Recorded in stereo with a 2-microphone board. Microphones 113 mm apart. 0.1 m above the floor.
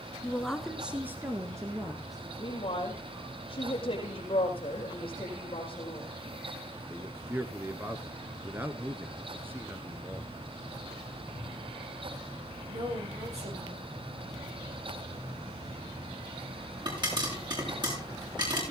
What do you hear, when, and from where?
0.2 s a woman speaking: 10° left (ahead or behind), 1.5 m; by 2.3 s 30° right (ahead or behind), 3 m
2.4 s a woman speaking: 50° left (ahead or behind), 5 m
6.9 s a man speaking: 20° right (ahead or behind), 1.1 m
12.7 s a woman speaking: 75° right (ahead or behind), 7 m
16.9 s a pop: 40° right (ahead or behind), 8.5 m